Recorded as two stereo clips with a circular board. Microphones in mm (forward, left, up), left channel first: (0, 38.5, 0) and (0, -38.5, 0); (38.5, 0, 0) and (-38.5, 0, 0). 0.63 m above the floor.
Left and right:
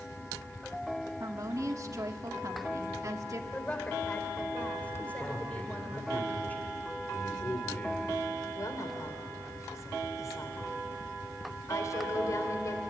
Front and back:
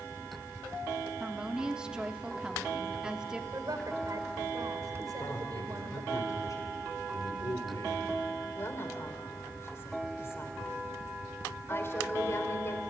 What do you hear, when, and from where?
1.2 s a woman speaking: 105° right, 1.4 m
3.5 s a woman speaking: 160° left, 2.5 m
5.2 s a man speaking: 25° left, 2.5 m
8.6 s a woman speaking: 50° left, 2.5 m